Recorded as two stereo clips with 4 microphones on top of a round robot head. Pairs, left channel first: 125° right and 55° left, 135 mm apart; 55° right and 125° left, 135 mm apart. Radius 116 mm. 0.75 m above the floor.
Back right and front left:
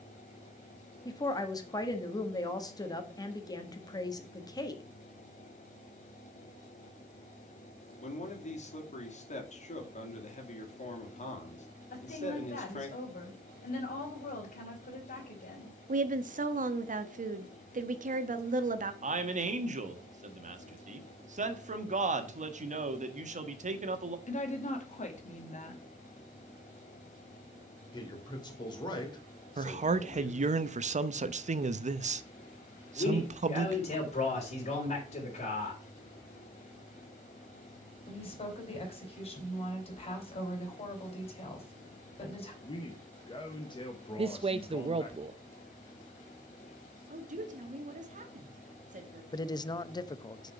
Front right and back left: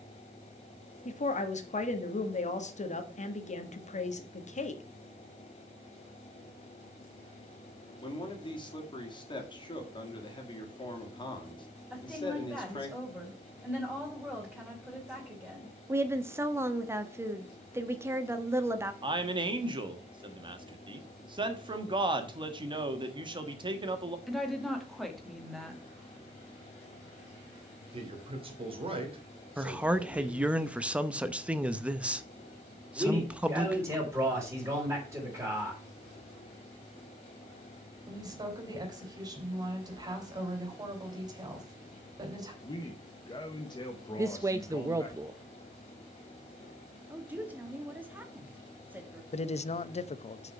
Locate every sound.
1.1 s a woman speaking: 70° right, 1.7 m
8.0 s a man speaking: 105° right, 2.5 m
11.9 s a woman speaking: 150° right, 3.5 m
15.9 s a woman speaking: 55° left, 1.1 m
19.0 s a man speaking: 75° left, 1.5 m
24.3 s a woman speaking: 140° right, 2 m
27.9 s a man speaking: 175° left, 3 m
29.6 s a man speaking: 45° left, 0.8 m
33.0 s a man speaking: 160° right, 3.5 m
38.1 s a woman speaking: 170° right, 3.5 m
42.6 s a man speaking: 95° right, 1.3 m
44.2 s a man speaking: 70° left, 0.6 m
47.1 s a woman speaking: 50° left, 2 m
49.3 s a man speaking: 75° right, 0.7 m